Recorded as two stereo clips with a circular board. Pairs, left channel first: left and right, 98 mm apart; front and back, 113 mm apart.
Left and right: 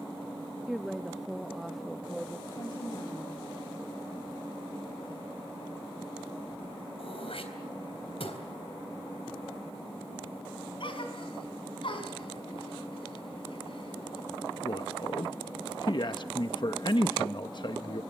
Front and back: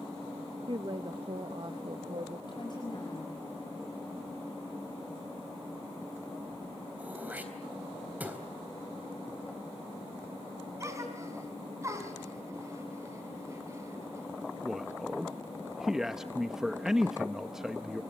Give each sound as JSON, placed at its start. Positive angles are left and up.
{"t": 0.7, "sound": "a woman speaking", "azimuth_deg": -175, "distance_m": 0.9}
{"t": 2.5, "sound": "a woman speaking", "azimuth_deg": 50, "distance_m": 5.0}
{"t": 7.0, "sound": "throat clearing", "azimuth_deg": 105, "distance_m": 3.0}
{"t": 10.8, "sound": "a gasp", "azimuth_deg": 115, "distance_m": 3.5}
{"t": 14.6, "sound": "a man speaking", "azimuth_deg": 95, "distance_m": 0.7}